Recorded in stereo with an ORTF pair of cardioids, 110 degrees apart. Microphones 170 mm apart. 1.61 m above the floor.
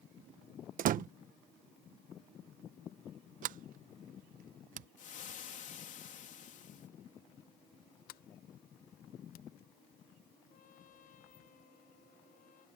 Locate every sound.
0.8 s a door slam: 60° right
3.4 s a sliding door: 60° right
5.0 s frying: 50° left
8.1 s a sliding door: 70° left
10.5 s a trumpet: 60° left